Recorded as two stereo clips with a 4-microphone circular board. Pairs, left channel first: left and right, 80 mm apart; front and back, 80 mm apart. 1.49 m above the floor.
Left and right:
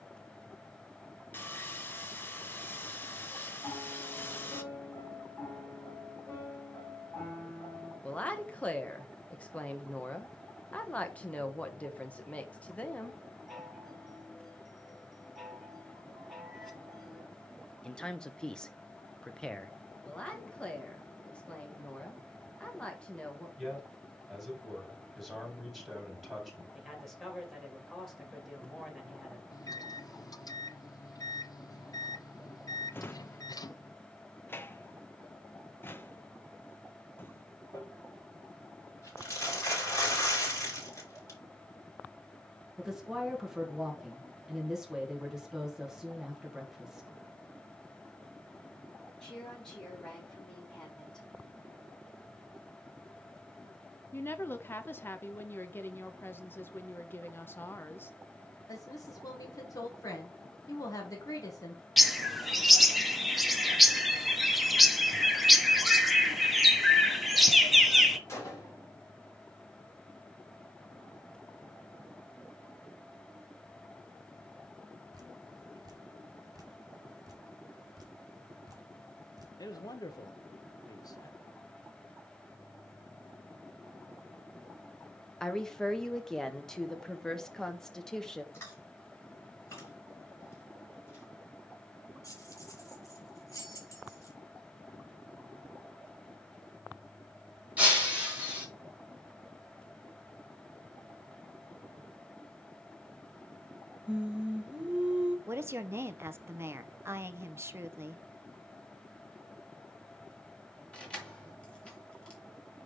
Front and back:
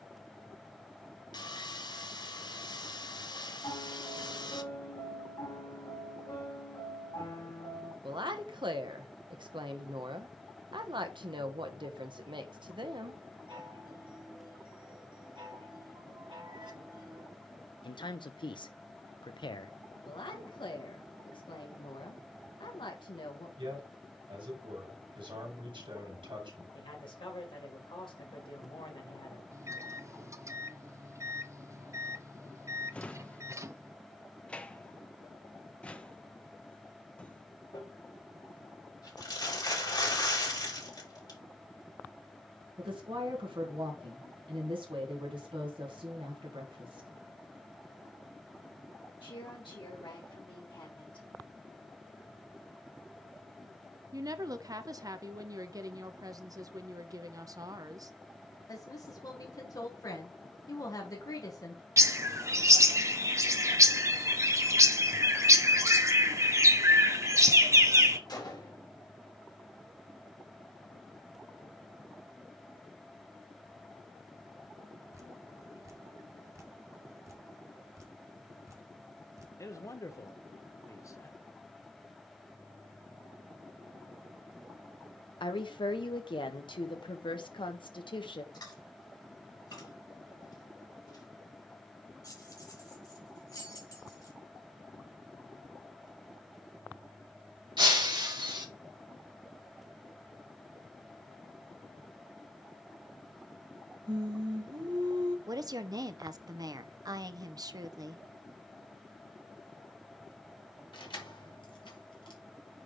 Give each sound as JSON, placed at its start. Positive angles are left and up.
{"t": 1.3, "sound": "sawing", "azimuth_deg": 25, "distance_m": 0.8}
{"t": 3.6, "sound": "a piano", "azimuth_deg": 25, "distance_m": 4.0}
{"t": 8.0, "sound": "a woman speaking", "azimuth_deg": 160, "distance_m": 1.2}
{"t": 13.5, "sound": "a chime", "azimuth_deg": 180, "distance_m": 4.5}
{"t": 17.8, "sound": "a man speaking", "azimuth_deg": 10, "distance_m": 0.8}
{"t": 20.1, "sound": "a woman speaking", "azimuth_deg": 10, "distance_m": 1.4}
{"t": 23.6, "sound": "a man speaking", "azimuth_deg": 180, "distance_m": 4.5}
{"t": 26.7, "sound": "a man speaking", "azimuth_deg": 0, "distance_m": 2.5}
{"t": 29.5, "sound": "a microwave", "azimuth_deg": 125, "distance_m": 0.5}
{"t": 32.9, "sound": "a drawer", "azimuth_deg": 65, "distance_m": 0.6}
{"t": 37.7, "sound": "crumpling", "azimuth_deg": 35, "distance_m": 4.5}
{"t": 42.8, "sound": "a woman speaking", "azimuth_deg": -175, "distance_m": 1.7}
{"t": 49.2, "sound": "a woman speaking", "azimuth_deg": 5, "distance_m": 3.5}
{"t": 54.1, "sound": "a woman speaking", "azimuth_deg": 145, "distance_m": 0.7}
{"t": 58.7, "sound": "a woman speaking", "azimuth_deg": 45, "distance_m": 1.4}
{"t": 62.0, "sound": "a bird", "azimuth_deg": 180, "distance_m": 1.0}
{"t": 68.3, "sound": "a gunshot", "azimuth_deg": 35, "distance_m": 3.0}
{"t": 75.1, "sound": "dripping", "azimuth_deg": -130, "distance_m": 1.2}
{"t": 79.6, "sound": "a man speaking", "azimuth_deg": 50, "distance_m": 1.1}
{"t": 85.4, "sound": "a woman speaking", "azimuth_deg": 5, "distance_m": 1.1}
{"t": 88.5, "sound": "chewing", "azimuth_deg": 30, "distance_m": 4.5}
{"t": 92.2, "sound": "keys jangling", "azimuth_deg": 40, "distance_m": 3.5}
{"t": 97.8, "sound": "breaking glass", "azimuth_deg": -160, "distance_m": 3.5}
{"t": 104.1, "sound": "singing", "azimuth_deg": -165, "distance_m": 1.1}
{"t": 105.5, "sound": "a woman speaking", "azimuth_deg": -145, "distance_m": 0.6}
{"t": 110.9, "sound": "keys jangling", "azimuth_deg": 15, "distance_m": 2.5}